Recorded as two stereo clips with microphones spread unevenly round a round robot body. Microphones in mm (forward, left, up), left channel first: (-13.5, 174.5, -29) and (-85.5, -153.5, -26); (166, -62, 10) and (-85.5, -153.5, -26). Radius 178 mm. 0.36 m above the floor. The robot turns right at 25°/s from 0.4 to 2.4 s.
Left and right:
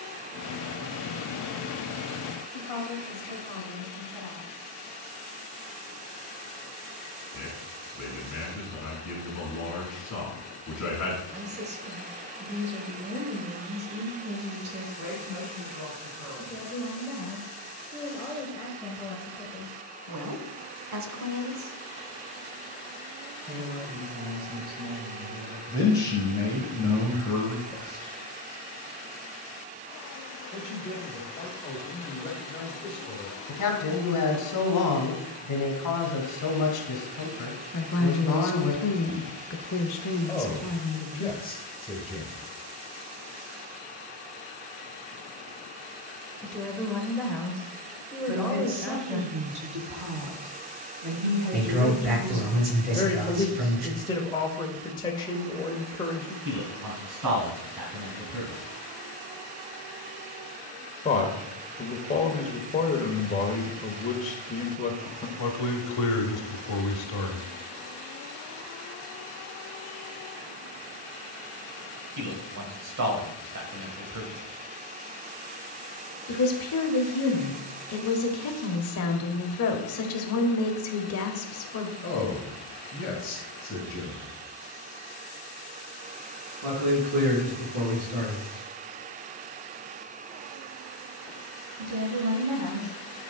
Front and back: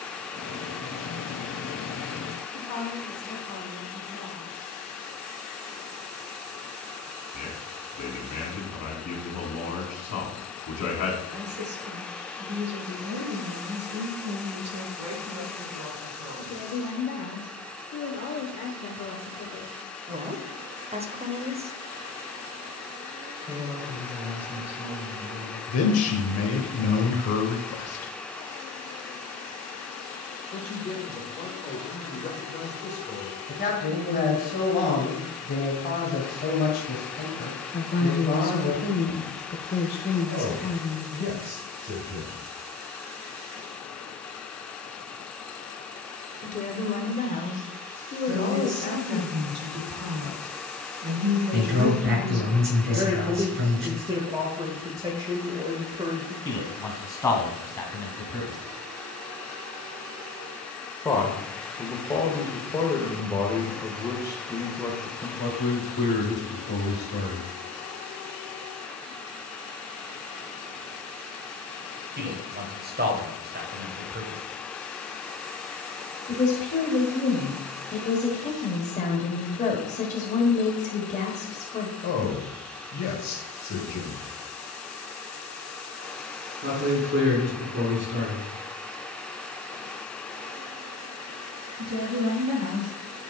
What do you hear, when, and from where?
2.5 s a woman speaking: 55° left, 1.8 m
7.3 s a man speaking: 5° left, 3 m
11.3 s a woman speaking: 150° right, 1.7 m
15.0 s a woman speaking: 150° right, 3 m
16.4 s a woman speaking: 10° left, 1.0 m
20.1 s a woman speaking: 110° right, 1.1 m
23.5 s a man speaking: 105° right, 1.5 m
25.7 s a man speaking: straight ahead, 1.2 m
30.5 s a man speaking: 70° left, 1.6 m
33.5 s a man speaking: 85° left, 1.9 m
37.7 s a woman speaking: 65° left, 0.9 m
40.3 s a man speaking: 170° left, 1.5 m
46.4 s a woman speaking: 5° right, 1.1 m
48.3 s a woman speaking: 135° right, 3.5 m
51.5 s a man speaking: 120° right, 4.5 m
52.9 s a man speaking: 145° left, 0.9 m
56.5 s a man speaking: 60° right, 2.5 m
61.0 s a man speaking: 100° left, 1.0 m
65.4 s a man speaking: 75° left, 1.4 m
72.2 s a man speaking: 125° right, 1.7 m
76.3 s a woman speaking: 85° left, 1.3 m
82.0 s a man speaking: 30° left, 2 m
86.6 s a man speaking: 115° right, 3.5 m
91.8 s a woman speaking: 135° right, 4.5 m